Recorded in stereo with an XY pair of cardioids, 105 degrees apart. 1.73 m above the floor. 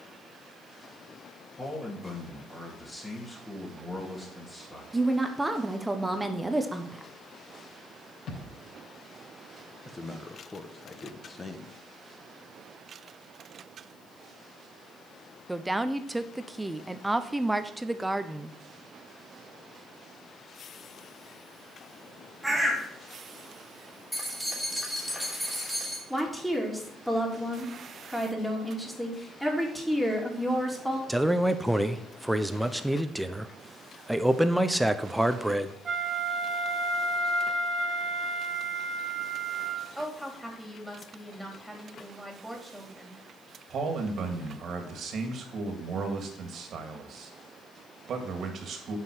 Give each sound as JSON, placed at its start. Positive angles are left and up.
{"t": 1.6, "sound": "a man speaking", "azimuth_deg": 20, "distance_m": 2.5}
{"t": 4.9, "sound": "a woman speaking", "azimuth_deg": -10, "distance_m": 1.1}
{"t": 8.3, "sound": "a thud", "azimuth_deg": 65, "distance_m": 4.0}
{"t": 9.8, "sound": "a man speaking", "azimuth_deg": 30, "distance_m": 1.5}
{"t": 15.5, "sound": "a woman speaking", "azimuth_deg": -10, "distance_m": 0.8}
{"t": 22.4, "sound": "a bird", "azimuth_deg": -10, "distance_m": 2.0}
{"t": 24.1, "sound": "keys jangling", "azimuth_deg": 5, "distance_m": 3.0}
{"t": 26.1, "sound": "a woman speaking", "azimuth_deg": 5, "distance_m": 3.0}
{"t": 31.1, "sound": "a man speaking", "azimuth_deg": -5, "distance_m": 0.8}
{"t": 35.9, "sound": "a flute", "azimuth_deg": -40, "distance_m": 1.3}
{"t": 40.0, "sound": "a woman speaking", "azimuth_deg": 0, "distance_m": 3.0}
{"t": 43.7, "sound": "a man speaking", "azimuth_deg": -60, "distance_m": 2.0}